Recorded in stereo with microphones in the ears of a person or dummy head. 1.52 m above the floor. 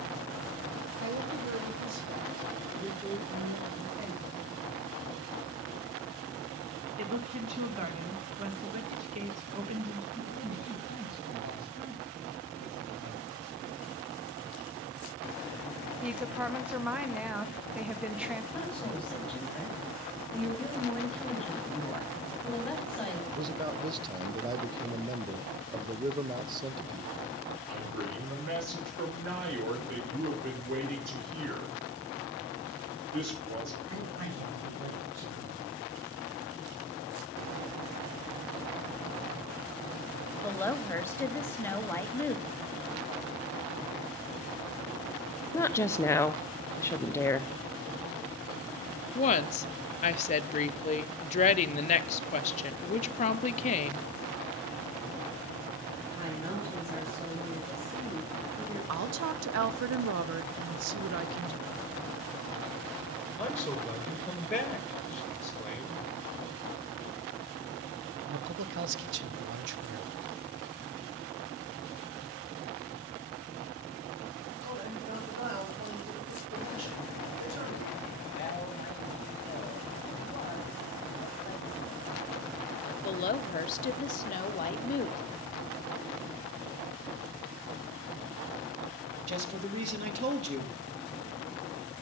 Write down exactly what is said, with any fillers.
Aí eu fui ver o pessoal, depois do It looked into a garden, whence the wicket gates opened into These apartments are mine now. They have been transferred. So, said Jennifer, we are feeling more encouraged with New York. On the left side. It was about this time that I became a member of the Rivermouth Centipede. I'm bringing the message from New York that you have been waiting to hear. This was I, I thought it was. Below her stood the Snow White Moose. Not just now. I shouldn't dare. Once, I said briefly, dreading the next question, which promptly came. My mountains are so near the sea. I'll talk to Alfred and Robert and see what I can do. I'm so glad you've come back, she exclaimed. In the public house kitchen, a large fire lit. Oh, and you found the dials pointing to the fifth dimension. Eternity. L nineteen L. And it was a legible dial. Below her stood the Snow White Moose. Just for the reason I told you.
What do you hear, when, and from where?
1.0 s a woman speaking: 65° right (ahead or behind), 1.3 m; by 4.5 s 20° right (ahead or behind), 4 m
7.0 s a woman speaking: 40° right (ahead or behind), 1.7 m
10.1 s a man speaking: 50° right (ahead or behind), 7.5 m
16.0 s a woman speaking: 10° right (ahead or behind), 1.0 m
18.5 s a woman speaking: 5° left (ahead or behind), 4 m
23.3 s a man speaking: 25° right (ahead or behind), 0.7 m
27.7 s a man speaking: 60° right (ahead or behind), 6 m
33.9 s a man speaking: 45° right (ahead or behind), 5.5 m
40.4 s a woman speaking: 10° left (ahead or behind), 0.8 m
45.5 s a woman speaking: 15° left (ahead or behind), 0.6 m
49.1 s a woman speaking: 40° left (ahead or behind), 0.7 m
56.0 s a woman speaking: 40° right (ahead or behind), 8 m
58.9 s a woman speaking: 75° right (ahead or behind), 0.6 m
63.4 s a man speaking: 10° left (ahead or behind), 2 m
68.3 s a man speaking: 65° right (ahead or behind), 0.8 m
74.6 s a woman speaking: 45° right (ahead or behind), 4 m
78.3 s a man speaking: 30° left (ahead or behind), 1.5 m
83.0 s a woman speaking: 45° left (ahead or behind), 0.7 m
89.3 s a man speaking: 35° right (ahead or behind), 3 m